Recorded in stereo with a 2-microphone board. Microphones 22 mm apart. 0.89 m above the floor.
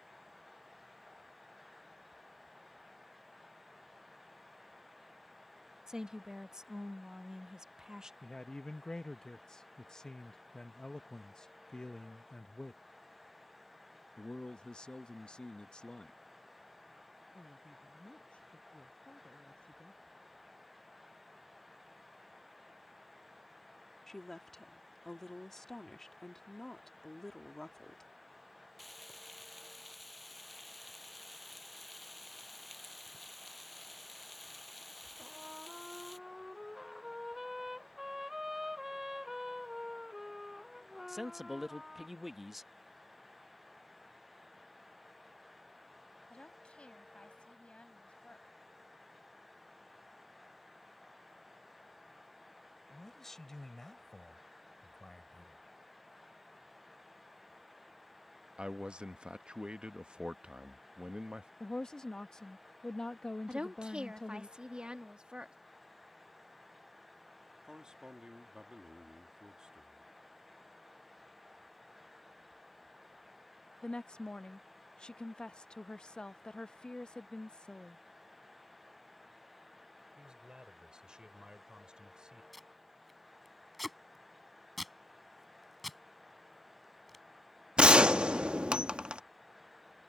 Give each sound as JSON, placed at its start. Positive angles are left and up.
{"t": 5.9, "sound": "a woman speaking", "side_deg": -35}
{"t": 8.2, "sound": "a man speaking", "side_deg": 40}
{"t": 14.2, "sound": "a man speaking", "side_deg": 60}
{"t": 17.3, "sound": "a woman speaking", "side_deg": 85}
{"t": 24.1, "sound": "a woman speaking", "side_deg": 20}
{"t": 28.8, "sound": "frying", "side_deg": 0}
{"t": 35.2, "sound": "a trumpet", "side_deg": -15}
{"t": 41.1, "sound": "a man speaking", "side_deg": -10}
{"t": 46.3, "sound": "a woman speaking", "side_deg": 80}
{"t": 52.9, "sound": "a man speaking", "side_deg": 20}
{"t": 58.6, "sound": "a man speaking", "side_deg": -65}
{"t": 61.6, "sound": "a woman speaking", "side_deg": 45}
{"t": 63.5, "sound": "a woman speaking", "side_deg": -65}
{"t": 67.6, "sound": "a man speaking", "side_deg": -45}
{"t": 73.8, "sound": "a woman speaking", "side_deg": 55}
{"t": 80.2, "sound": "a man speaking", "side_deg": -50}
{"t": 82.5, "sound": "tape being pulled", "side_deg": 0}
{"t": 87.8, "sound": "a gunshot", "side_deg": -70}